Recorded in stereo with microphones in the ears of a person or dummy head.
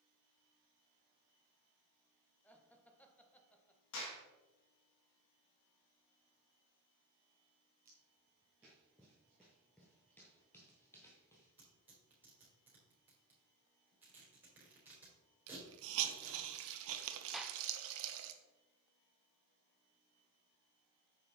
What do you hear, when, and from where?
2.4 s laughter: 10° left (ahead or behind), 1.5 m
3.9 s a clap: 60° left (ahead or behind), 2 m
7.8 s footsteps: 10° right (ahead or behind), 1.8 m; by 11.5 s 15° left (ahead or behind), 2.5 m
11.6 s tearing paper: 10° right (ahead or behind), 4.5 m
15.5 s a hiss: 75° right (ahead or behind), 1.1 m
17.3 s a gunshot: 5° right (ahead or behind), 0.7 m